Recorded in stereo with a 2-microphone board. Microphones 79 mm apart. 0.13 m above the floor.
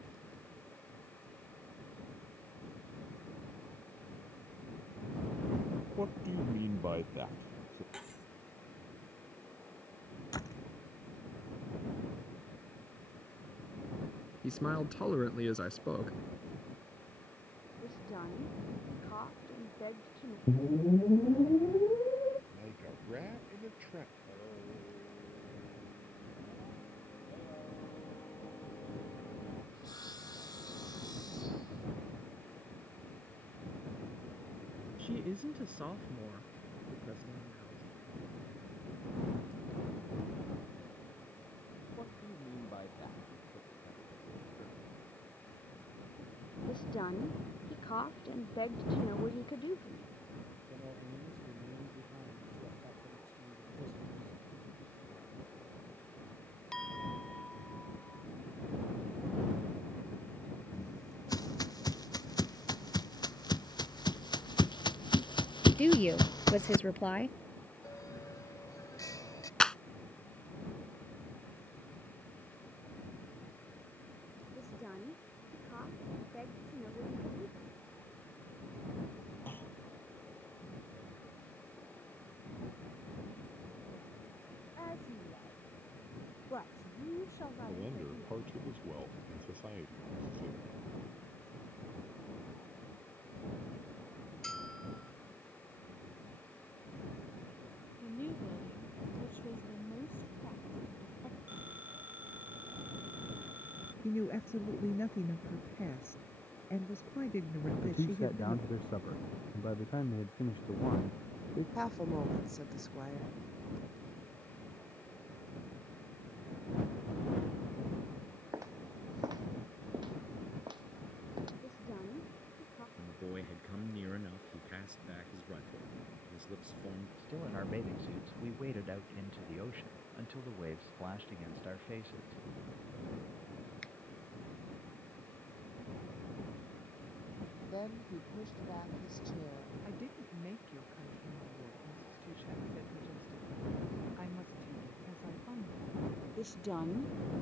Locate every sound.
6.0 s a man speaking: 35° right (ahead or behind)
7.9 s cutlery clinking: 10° right (ahead or behind)
10.3 s a door slam: 50° left (ahead or behind)
14.4 s a man speaking: 10° left (ahead or behind)
17.8 s a woman speaking: 65° left (ahead or behind)
20.5 s a whoosh: 65° left (ahead or behind)
22.5 s a man speaking: 20° right (ahead or behind)
24.1 s singing: 65° left (ahead or behind)
29.7 s sawing: 55° left (ahead or behind)
35.0 s a woman speaking: 15° right (ahead or behind)
42.0 s a man speaking: 80° left
46.7 s a woman speaking: 85° left
50.7 s a man speaking: 50° right (ahead or behind)
56.7 s a clink: 10° left (ahead or behind)
60.7 s footsteps: 55° left (ahead or behind); by 66.8 s 40° left (ahead or behind)
65.8 s a woman speaking: 20° left (ahead or behind)
67.8 s a bell: 45° left (ahead or behind)
69.6 s a clap: 10° left (ahead or behind)
74.5 s a woman speaking: centre (ahead or behind)
79.5 s a clunk: 25° left (ahead or behind)
84.8 s a woman speaking: 45° left (ahead or behind)
87.7 s a man speaking: 20° right (ahead or behind)
94.4 s a bell: 5° left (ahead or behind)
98.0 s a woman speaking: 25° left (ahead or behind)
101.5 s a phone ringing: 20° right (ahead or behind)
104.0 s a woman speaking: 30° left (ahead or behind)
107.7 s a man speaking: 80° left
111.8 s a woman speaking: 5° left (ahead or behind)
118.5 s footsteps: 45° right (ahead or behind); by 121.5 s 70° right (ahead or behind)
121.6 s a woman speaking: 45° left (ahead or behind)
123.0 s a man speaking: 15° right (ahead or behind)
127.2 s a man speaking: 20° right (ahead or behind)
133.8 s a finger snap: 15° left (ahead or behind)
137.7 s a woman speaking: 75° left (ahead or behind)
139.8 s a woman speaking: 20° right (ahead or behind)
146.4 s a woman speaking: centre (ahead or behind)